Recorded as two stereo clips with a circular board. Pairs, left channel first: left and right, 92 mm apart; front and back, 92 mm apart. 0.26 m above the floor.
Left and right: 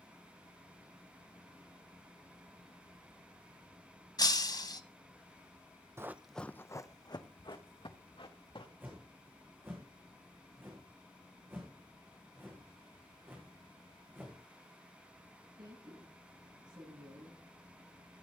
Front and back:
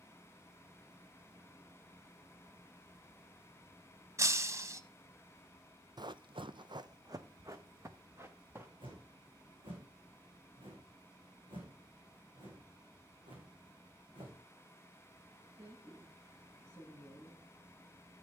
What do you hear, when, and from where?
4.2 s breaking glass: 125° left, 0.6 m
6.0 s running footsteps: 150° right, 0.5 m; by 8.7 s 115° left, 2 m
8.8 s a whoosh: 160° right, 4.5 m
15.6 s a woman speaking: 120° right, 9.5 m